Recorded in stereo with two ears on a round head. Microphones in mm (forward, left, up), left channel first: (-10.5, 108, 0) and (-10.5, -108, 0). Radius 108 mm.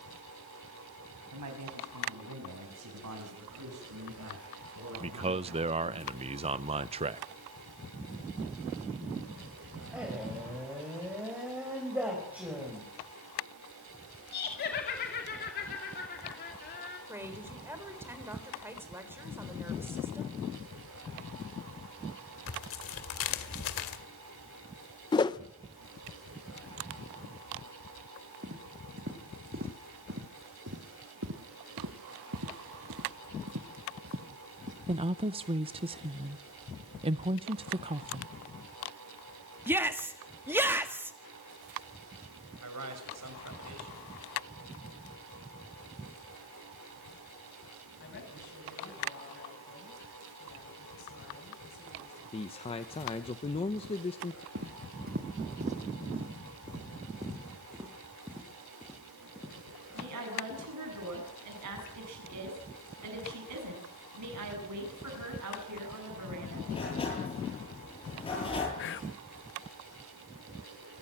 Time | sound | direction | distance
1.3 | a man speaking | 85° right | 6.5 m
5.0 | a man speaking | 25° right (ahead or behind) | 0.6 m
9.9 | a man speaking | 5° right (ahead or behind) | 5.5 m
14.3 | laughter | 45° left (ahead or behind) | 2.5 m
17.1 | a woman speaking | 10° right (ahead or behind) | 3.5 m
22.5 | tearing paper | 60° left (ahead or behind) | 2 m
25.1 | a whoosh | 20° left (ahead or behind) | 0.6 m
28.4 | footsteps | 35° right (ahead or behind) | 4.5 m
34.9 | a woman speaking | 25° right (ahead or behind) | 0.5 m
39.7 | a shout | 10° right (ahead or behind) | 1.6 m
42.6 | a man speaking | 75° right (ahead or behind) | 6 m
48.0 | a woman speaking | 60° left (ahead or behind) | 8 m
52.3 | a man speaking | 25° left (ahead or behind) | 0.9 m
54.5 | footsteps | 50° right (ahead or behind) | 2.5 m
59.9 | a woman speaking | 75° right (ahead or behind) | 8 m
66.7 | a sliding door | 25° left (ahead or behind) | 9.5 m
68.8 | whispering | 50° left (ahead or behind) | 1.3 m